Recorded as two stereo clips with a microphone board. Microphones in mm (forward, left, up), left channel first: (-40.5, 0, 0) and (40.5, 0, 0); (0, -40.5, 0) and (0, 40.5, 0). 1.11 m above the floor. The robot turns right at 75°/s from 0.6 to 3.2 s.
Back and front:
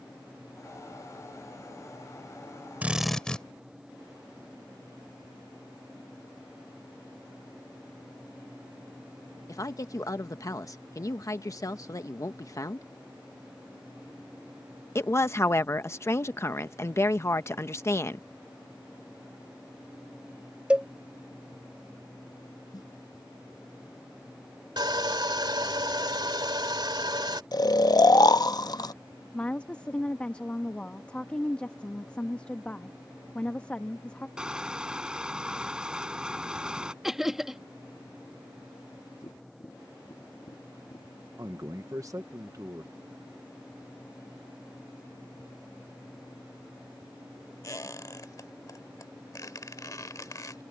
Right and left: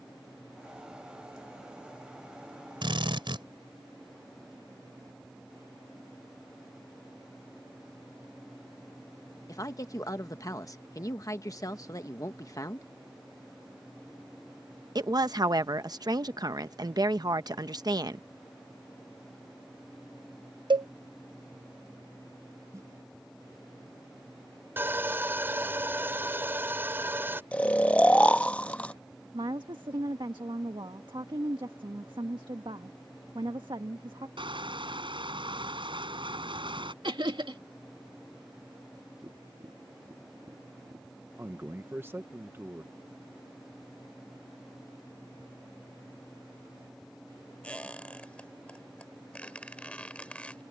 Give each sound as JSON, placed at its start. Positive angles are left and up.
{"t": 2.8, "sound": "a drill", "azimuth_deg": 70}
{"t": 9.5, "sound": "a woman speaking", "azimuth_deg": -135}
{"t": 14.9, "sound": "a woman speaking", "azimuth_deg": 125}
{"t": 20.7, "sound": "a cowbell", "azimuth_deg": 75}
{"t": 22.7, "sound": "a snare drum", "azimuth_deg": 140}
{"t": 24.8, "sound": "sawing", "azimuth_deg": 25}
{"t": 27.5, "sound": "snoring", "azimuth_deg": -160}
{"t": 29.3, "sound": "a woman speaking", "azimuth_deg": 105}
{"t": 34.4, "sound": "crushing", "azimuth_deg": 80}
{"t": 37.0, "sound": "laughter", "azimuth_deg": 85}
{"t": 39.2, "sound": "tapping", "azimuth_deg": 140}
{"t": 41.4, "sound": "a man speaking", "azimuth_deg": 35}
{"t": 47.6, "sound": "a squeak", "azimuth_deg": -160}